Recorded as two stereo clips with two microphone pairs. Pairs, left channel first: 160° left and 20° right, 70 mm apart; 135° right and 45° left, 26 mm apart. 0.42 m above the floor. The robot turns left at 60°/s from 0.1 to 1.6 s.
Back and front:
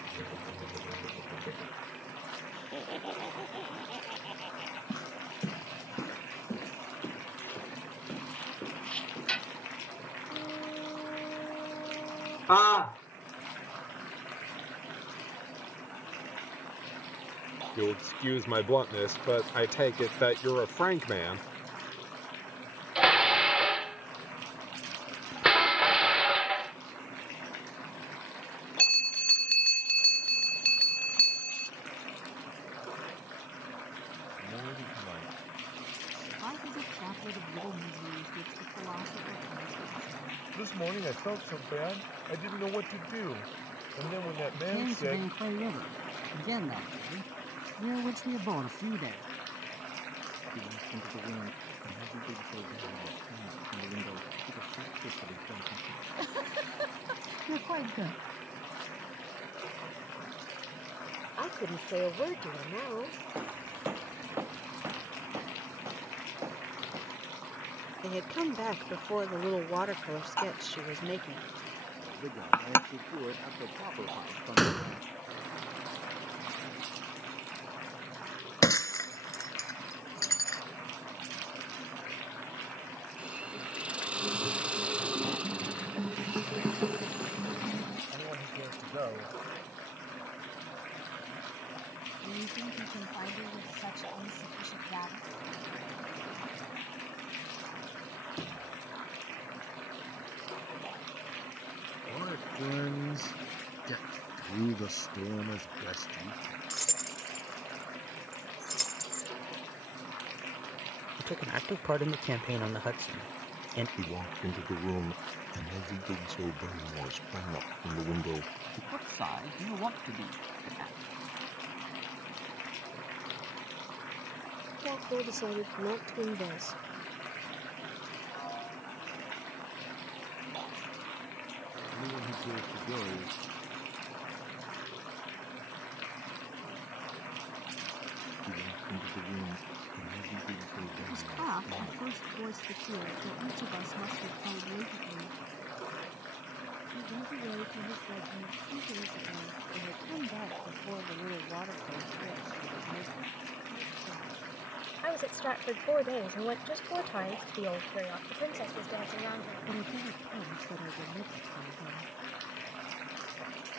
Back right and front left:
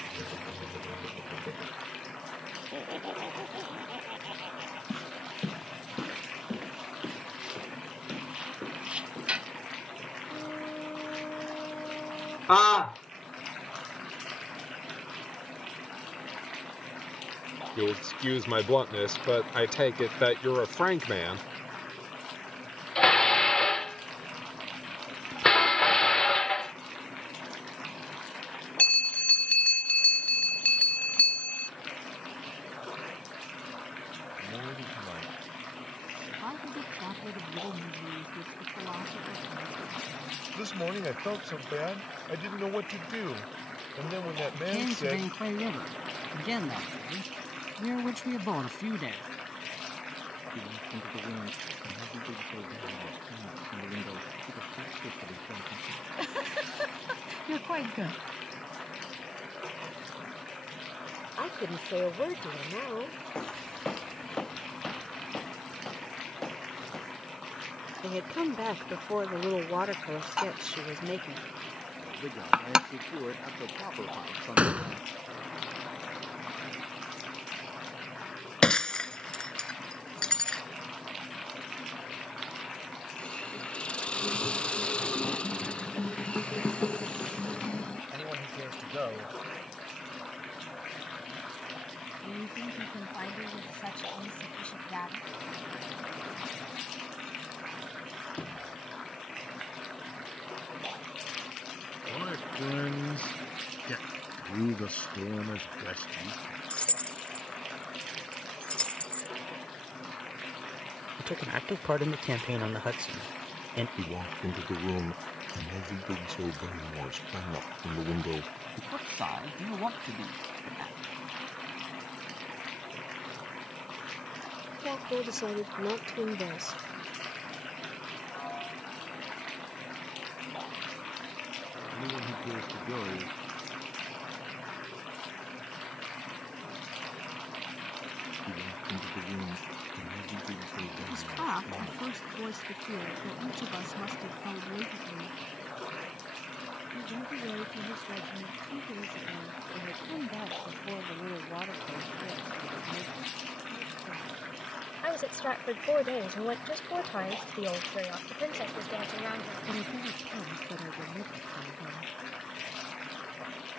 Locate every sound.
2.5 s laughter: 80° left
4.9 s footsteps: 140° left; by 9.4 s 85° left
10.3 s a flute: 160° right
12.5 s a scream: 175° right
17.8 s a man speaking: 175° right
22.9 s dishes clattering: 90° right
28.8 s a bell: 130° right
34.4 s a man speaking: 65° left
36.4 s a woman speaking: 60° left
40.5 s a man speaking: 120° left
44.5 s a man speaking: 45° right
50.5 s a man speaking: 15° left
55.9 s a giggle: 20° right
61.4 s a woman speaking: 135° right
63.4 s footsteps: 80° right; by 67.1 s 60° right
68.0 s a woman speaking: 75° left
70.4 s cutlery clinking: 105° left
72.0 s a man speaking: 50° right
74.6 s a gunshot: 70° left
78.6 s breaking glass: 175° left
83.2 s a hiss: 90° right
88.1 s a man speaking: 15° right
92.2 s a woman speaking: straight behind
98.4 s a sliding door: 110° right
102.1 s a man speaking: 165° right
106.7 s keys jangling: 110° right
111.2 s a man speaking: 35° left
114.0 s a man speaking: 65° left
118.9 s a man speaking: 45° left
124.8 s a woman speaking: 20° right
128.3 s a piano: 160° right
131.9 s a man speaking: 160° left
138.5 s a man speaking: 100° left
141.0 s a woman speaking: 40° right
146.9 s a woman speaking: 55° right
149.7 s a woman speaking: 105° right
155.0 s a woman speaking: 135° right
158.3 s a woman speaking: 155° left
159.7 s a woman speaking: straight behind